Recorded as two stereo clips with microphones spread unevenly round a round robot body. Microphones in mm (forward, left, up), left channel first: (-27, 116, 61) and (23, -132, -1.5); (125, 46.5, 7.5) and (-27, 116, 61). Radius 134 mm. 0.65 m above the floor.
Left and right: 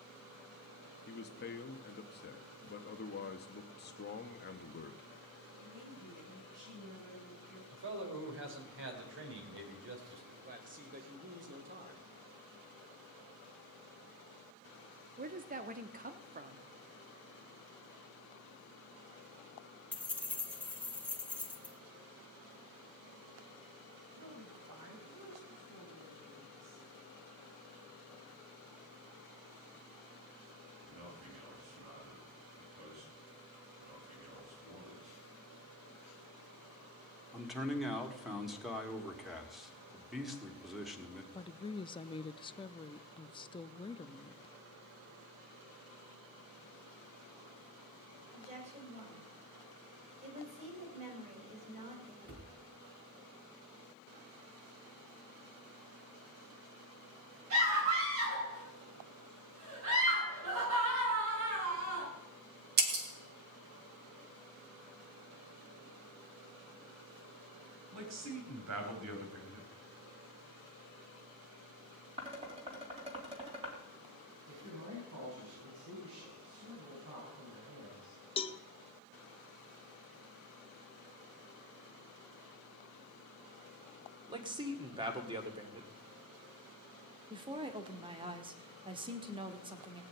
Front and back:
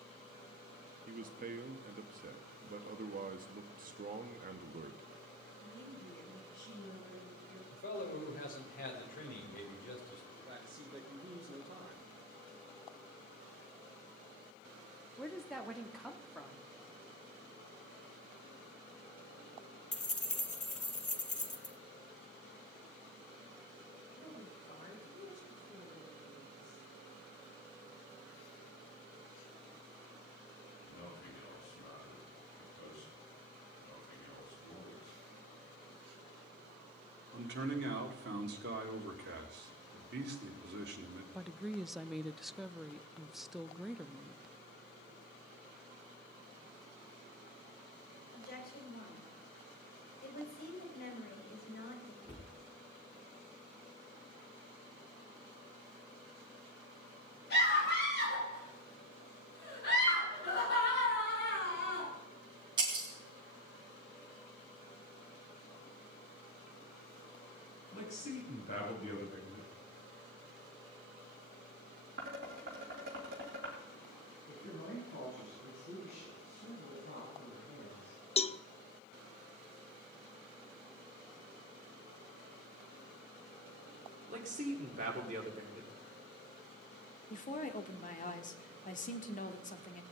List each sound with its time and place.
1.1 s a man speaking: 140° left, 1.0 m
5.6 s a woman speaking: 35° right, 8 m
7.7 s a man speaking: 45° right, 3.5 m
10.3 s a man speaking: 130° right, 2.5 m
15.2 s a woman speaking: 95° right, 1.1 m
19.9 s keys jangling: 15° left, 2.0 m
24.1 s a woman speaking: 90° right, 5 m
30.8 s a man speaking: 45° right, 8 m
37.3 s a man speaking: 160° right, 1.8 m
41.3 s a woman speaking: 25° left, 0.5 m
48.3 s a woman speaking: 20° right, 4 m
52.2 s a cupboard door: 130° right, 3.5 m
57.5 s a scream: 45° right, 8.5 m
62.8 s breaking glass: 130° right, 2.5 m
67.9 s a man speaking: 75° right, 4 m
72.2 s dishes clattering: 145° right, 3.5 m
74.5 s a man speaking: 45° right, 6 m
78.4 s a cowbell: 30° left, 0.6 m
84.3 s a man speaking: 140° right, 2 m
87.3 s a woman speaking: 15° right, 1.6 m